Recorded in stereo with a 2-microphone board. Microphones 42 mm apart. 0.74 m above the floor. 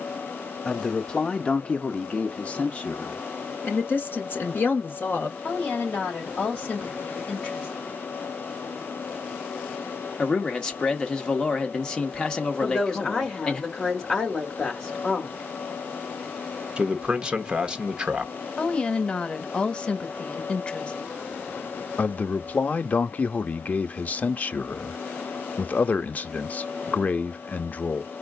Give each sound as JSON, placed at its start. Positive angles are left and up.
{"t": 0.7, "sound": "a man speaking", "side_deg": 10, "distance_m": 0.8}
{"t": 3.6, "sound": "a woman speaking", "side_deg": 50, "distance_m": 2.5}
{"t": 5.4, "sound": "a woman speaking", "side_deg": 30, "distance_m": 3.0}
{"t": 10.2, "sound": "a man speaking", "side_deg": 20, "distance_m": 1.4}
{"t": 12.6, "sound": "a woman speaking", "side_deg": 15, "distance_m": 2.5}
{"t": 16.8, "sound": "a man speaking", "side_deg": -20, "distance_m": 0.9}
{"t": 18.6, "sound": "a woman speaking", "side_deg": 25, "distance_m": 1.0}
{"t": 22.0, "sound": "a man speaking", "side_deg": 40, "distance_m": 0.7}